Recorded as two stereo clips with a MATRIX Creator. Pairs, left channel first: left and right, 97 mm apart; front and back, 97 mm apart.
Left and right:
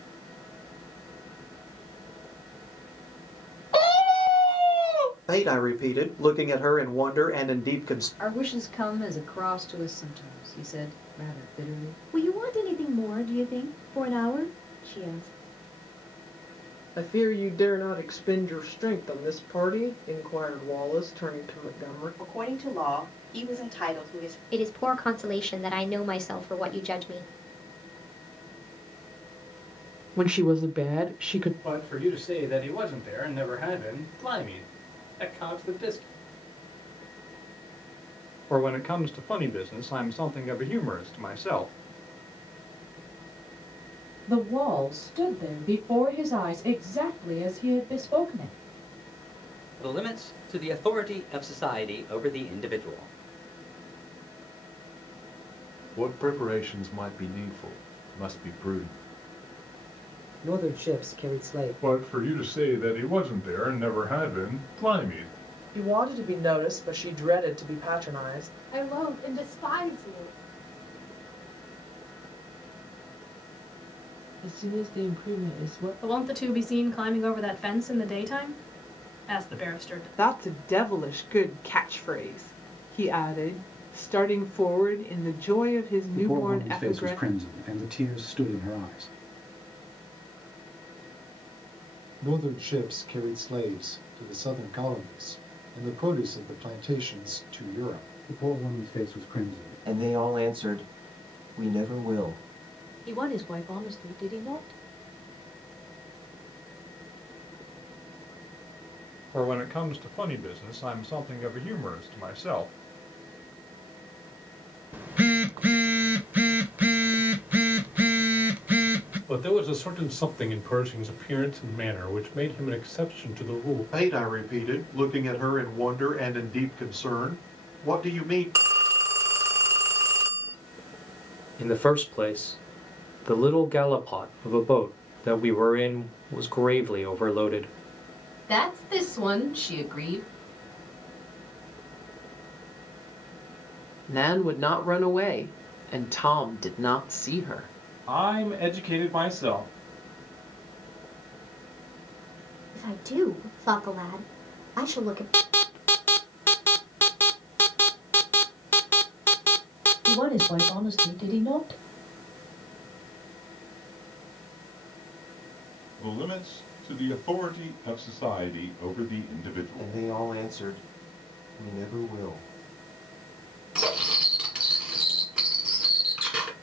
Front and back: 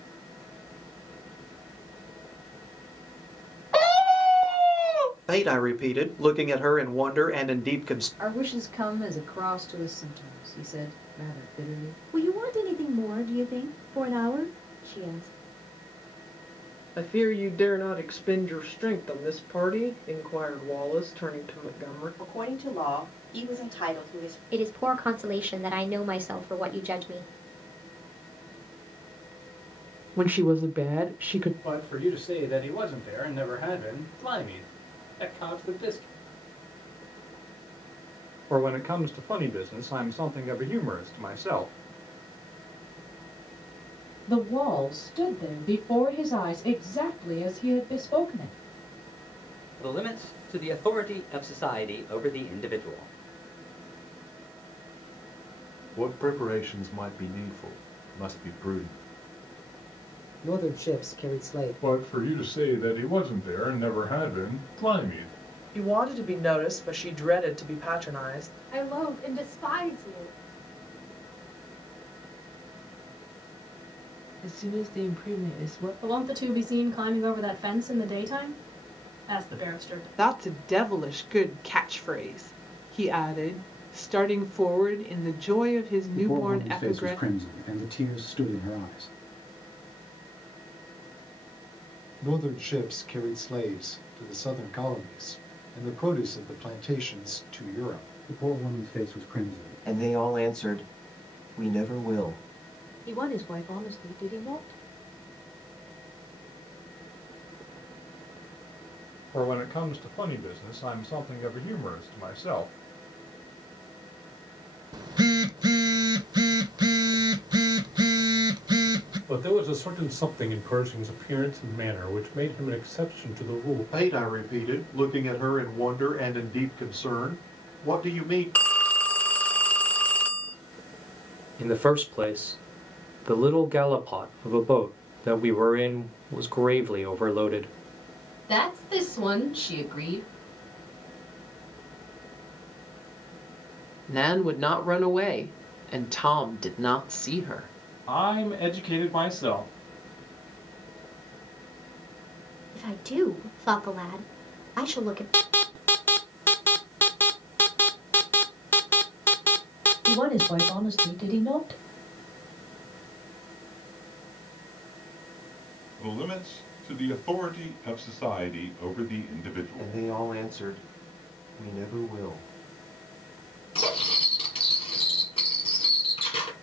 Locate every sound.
3.7 s a scream: 80° left, 2.0 m
5.3 s a man speaking: 85° left, 0.9 m
8.2 s a woman speaking: 155° left, 1.0 m
12.1 s a woman speaking: 145° left, 1.2 m
17.0 s a woman speaking: 65° left, 1.0 m
22.2 s a woman speaking: 10° left, 3 m
24.5 s a woman speaking: 155° left, 0.8 m
30.2 s a woman speaking: 150° right, 0.8 m
31.6 s a man speaking: 10° left, 3 m
38.5 s a man speaking: 155° left, 1.0 m
44.3 s a woman speaking: 35° right, 2.5 m
49.8 s a man speaking: straight ahead, 1.1 m
56.0 s a man speaking: 30° left, 1.1 m
60.4 s a man speaking: 35° right, 1.1 m
61.8 s a man speaking: 15° right, 1.9 m
65.8 s a woman speaking: 90° right, 1.5 m
68.7 s a woman speaking: 70° left, 2.0 m
74.4 s a woman speaking: 85° right, 1.8 m
76.0 s a woman speaking: 175° left, 1.6 m
80.2 s a woman speaking: 95° left, 0.9 m
86.2 s a man speaking: 10° right, 2 m
92.2 s a man speaking: 80° right, 1.6 m
98.3 s a man speaking: 75° left, 1.3 m
99.8 s a man speaking: 80° right, 2.0 m
103.1 s a woman speaking: 10° left, 1.3 m
109.3 s a man speaking: straight ahead, 1.3 m
114.9 s a phone buzzing: 155° right, 0.5 m
119.3 s a man speaking: 165° left, 1.6 m
123.9 s a man speaking: 5° left, 3 m
128.6 s a phone ringing: 60° right, 0.5 m
131.6 s a man speaking: 135° left, 0.8 m
138.5 s a woman speaking: 15° left, 3 m
144.1 s a woman speaking: 65° left, 0.9 m
148.1 s a man speaking: 35° right, 2.5 m
152.8 s a woman speaking: 100° right, 1.2 m
155.3 s an alarm: 45° left, 0.5 m
160.1 s a woman speaking: 65° left, 2.5 m
166.0 s a man speaking: 75° left, 2.5 m
169.8 s a man speaking: 65° left, 1.5 m
173.8 s cutlery clinking: 10° right, 2.5 m